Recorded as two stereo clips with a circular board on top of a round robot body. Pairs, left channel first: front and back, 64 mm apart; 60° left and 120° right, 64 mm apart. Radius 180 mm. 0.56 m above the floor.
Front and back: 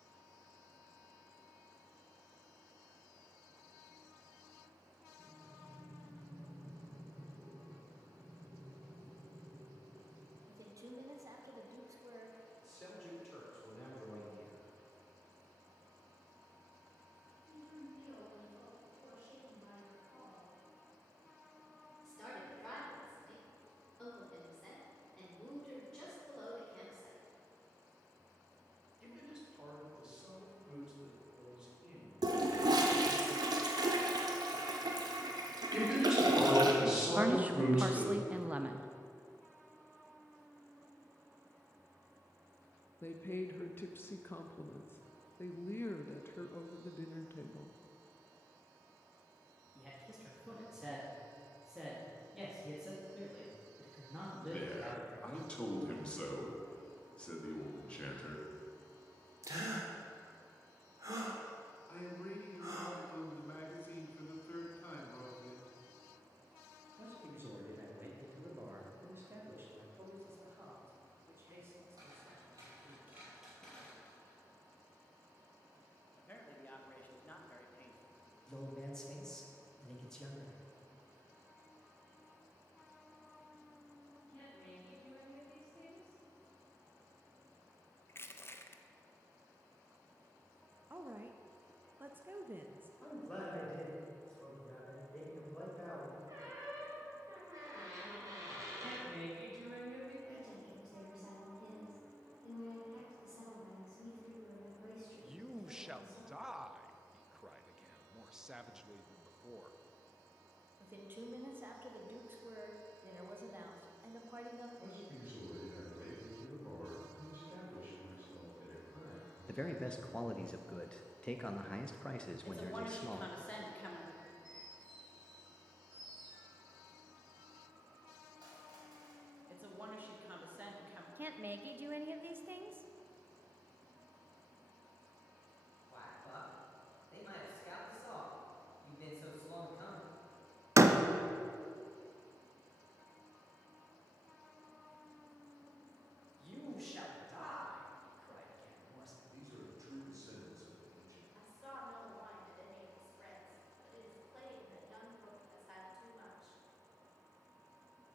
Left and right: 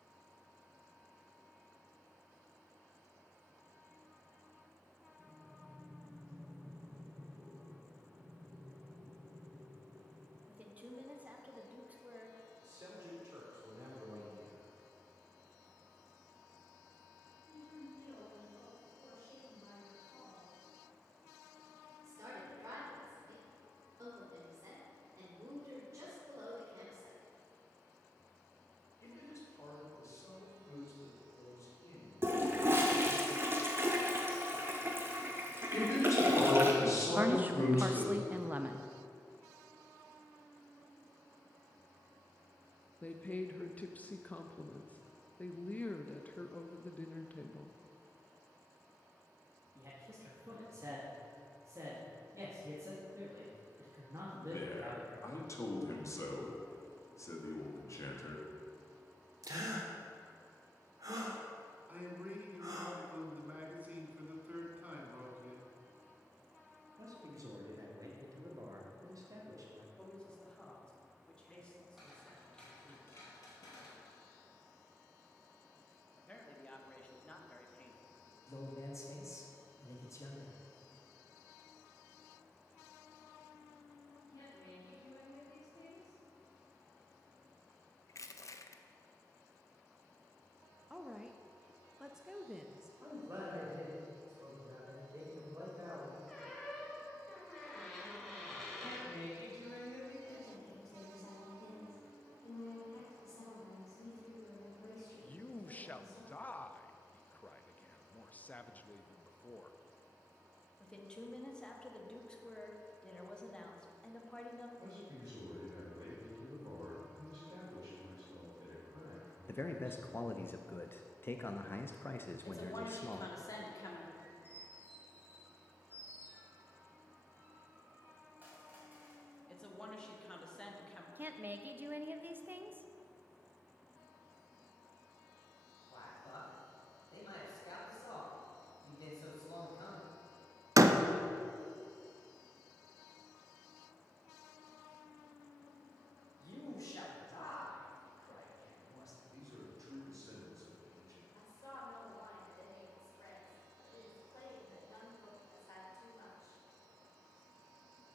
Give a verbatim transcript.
Within two minutes after the Dukes were, seventy Turks were now going in. Started miraculously, Uncle Ben said, and moved her just below the campsite. If it is part of the sun moves that goes in. If it is part of the sun garnish with parsley and lemon. They paid her tipsy compliments. They leered at her over the dinner table. He had kissed her foot and said, said, yes, he had said clearly, it could not live. There, I told him so, said the old enchanter. I am reading your article in the magazine for the third time, Roger. Thus exhorted, I went into the bar and established my pose as the hop, which hastens the second. Apparently the operation is not very painful. The old man's face, I think it's younger. Can't Randy do any of these things? All right, let's go then. I'm glad I did. Spoke about it. Taking a blood balance. Can't Randy do any of these things? You shall die, he cried again, more savagely than before. Within two minutes after the Dukes were, dinner was announced, and the party left. The very best qualities of goods take on the highest prices when they're this small. It's a wonder she'd condescend to come. Can't Maggie do any of these things? Why, Buck? They might have scalped us all. You've been so slow to come. You shall die, cried again. These are true descendants of the ancient. I saw no wine at any of his friends, but it is plain that young folk has had too much.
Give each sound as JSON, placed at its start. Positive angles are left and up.
{"t": 5.2, "sound": "breathing", "azimuth_deg": -135, "distance_m": 2.0}
{"t": 10.5, "sound": "a woman speaking", "azimuth_deg": 180, "distance_m": 1.3}
{"t": 12.6, "sound": "a man speaking", "azimuth_deg": -85, "distance_m": 2.0}
{"t": 17.5, "sound": "a woman speaking", "azimuth_deg": 120, "distance_m": 2.5}
{"t": 22.0, "sound": "a woman speaking", "azimuth_deg": -80, "distance_m": 1.9}
{"t": 29.0, "sound": "a man speaking", "azimuth_deg": 100, "distance_m": 2.5}
{"t": 32.2, "sound": "a toilet flushing", "azimuth_deg": -175, "distance_m": 0.7}
{"t": 35.7, "sound": "a man speaking", "azimuth_deg": 100, "distance_m": 3.0}
{"t": 37.1, "sound": "a woman speaking", "azimuth_deg": -145, "distance_m": 0.6}
{"t": 43.0, "sound": "a woman speaking", "azimuth_deg": 10, "distance_m": 0.6}
{"t": 49.8, "sound": "a man speaking", "azimuth_deg": -100, "distance_m": 1.8}
{"t": 54.5, "sound": "a man speaking", "azimuth_deg": 65, "distance_m": 1.5}
{"t": 59.4, "sound": "a gasp", "azimuth_deg": -145, "distance_m": 1.4}
{"t": 61.9, "sound": "a man speaking", "azimuth_deg": -60, "distance_m": 1.8}
{"t": 67.0, "sound": "a man speaking", "azimuth_deg": -135, "distance_m": 1.5}
{"t": 70.0, "sound": "a man speaking", "azimuth_deg": 135, "distance_m": 2.5}
{"t": 72.0, "sound": "footsteps", "azimuth_deg": 155, "distance_m": 1.8}
{"t": 76.2, "sound": "a man speaking", "azimuth_deg": 15, "distance_m": 1.2}
{"t": 78.5, "sound": "a man speaking", "azimuth_deg": 75, "distance_m": 1.7}
{"t": 84.3, "sound": "a woman speaking", "azimuth_deg": 70, "distance_m": 1.8}
{"t": 88.1, "sound": "crushing", "azimuth_deg": 40, "distance_m": 0.6}
{"t": 90.9, "sound": "a woman speaking", "azimuth_deg": 170, "distance_m": 0.7}
{"t": 93.0, "sound": "a man speaking", "azimuth_deg": -75, "distance_m": 1.9}
{"t": 96.3, "sound": "a squeak", "azimuth_deg": 145, "distance_m": 2.5}
{"t": 98.8, "sound": "a woman speaking", "azimuth_deg": 85, "distance_m": 3.0}
{"t": 100.2, "sound": "a woman speaking", "azimuth_deg": 105, "distance_m": 2.5}
{"t": 105.2, "sound": "a man speaking", "azimuth_deg": 105, "distance_m": 0.6}
{"t": 110.8, "sound": "a woman speaking", "azimuth_deg": 135, "distance_m": 1.4}
{"t": 114.8, "sound": "a man speaking", "azimuth_deg": -115, "distance_m": 3.0}
{"t": 119.5, "sound": "a man speaking", "azimuth_deg": 60, "distance_m": 0.6}
{"t": 122.4, "sound": "a woman speaking", "azimuth_deg": 65, "distance_m": 1.7}
{"t": 124.2, "sound": "a squeak", "azimuth_deg": 180, "distance_m": 1.7}
{"t": 129.5, "sound": "a woman speaking", "azimuth_deg": 135, "distance_m": 1.4}
{"t": 131.2, "sound": "a woman speaking", "azimuth_deg": -155, "distance_m": 0.8}
{"t": 135.9, "sound": "a man speaking", "azimuth_deg": 60, "distance_m": 2.5}
{"t": 140.8, "sound": "a door slam", "azimuth_deg": -145, "distance_m": 0.5}
{"t": 146.4, "sound": "a man speaking", "azimuth_deg": 85, "distance_m": 2.0}
{"t": 149.2, "sound": "a man speaking", "azimuth_deg": -150, "distance_m": 2.5}
{"t": 151.3, "sound": "a woman speaking", "azimuth_deg": 95, "distance_m": 2.5}